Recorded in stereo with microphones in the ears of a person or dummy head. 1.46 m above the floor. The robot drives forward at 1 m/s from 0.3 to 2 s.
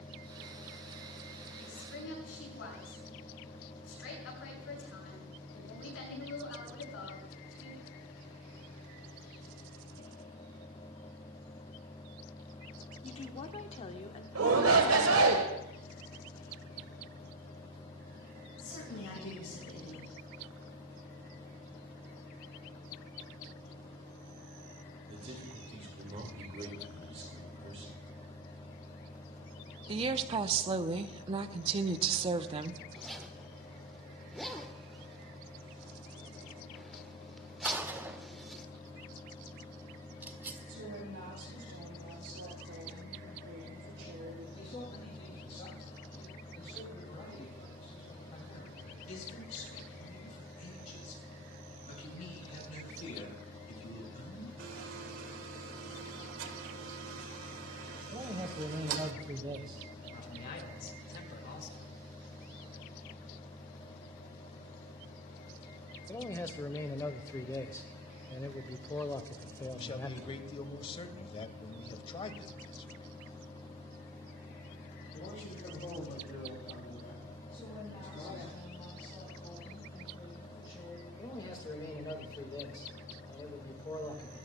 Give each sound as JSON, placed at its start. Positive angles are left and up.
{"t": 1.6, "sound": "a woman speaking", "side_deg": 85, "distance_m": 6.5}
{"t": 13.0, "sound": "a woman speaking", "side_deg": 35, "distance_m": 0.9}
{"t": 14.3, "sound": "a shout", "side_deg": -80, "distance_m": 1.3}
{"t": 18.6, "sound": "a woman speaking", "side_deg": 75, "distance_m": 2.5}
{"t": 25.1, "sound": "a man speaking", "side_deg": -30, "distance_m": 2.0}
{"t": 29.9, "sound": "a woman speaking", "side_deg": -35, "distance_m": 0.7}
{"t": 33.0, "sound": "a zipper", "side_deg": 5, "distance_m": 1.1}
{"t": 37.6, "sound": "a gunshot", "side_deg": -15, "distance_m": 0.9}
{"t": 40.7, "sound": "a woman speaking", "side_deg": -85, "distance_m": 7.5}
{"t": 44.5, "sound": "a man speaking", "side_deg": 30, "distance_m": 2.5}
{"t": 49.1, "sound": "a man speaking", "side_deg": 50, "distance_m": 7.0}
{"t": 54.6, "sound": "a blender", "side_deg": -85, "distance_m": 1.3}
{"t": 58.1, "sound": "a man speaking", "side_deg": -20, "distance_m": 1.1}
{"t": 60.1, "sound": "a man speaking", "side_deg": 60, "distance_m": 2.0}
{"t": 66.1, "sound": "a man speaking", "side_deg": 15, "distance_m": 0.8}
{"t": 69.7, "sound": "a man speaking", "side_deg": 35, "distance_m": 1.2}
{"t": 75.1, "sound": "a man speaking", "side_deg": 40, "distance_m": 6.5}
{"t": 77.5, "sound": "a woman speaking", "side_deg": 35, "distance_m": 4.5}
{"t": 81.2, "sound": "a man speaking", "side_deg": 20, "distance_m": 1.7}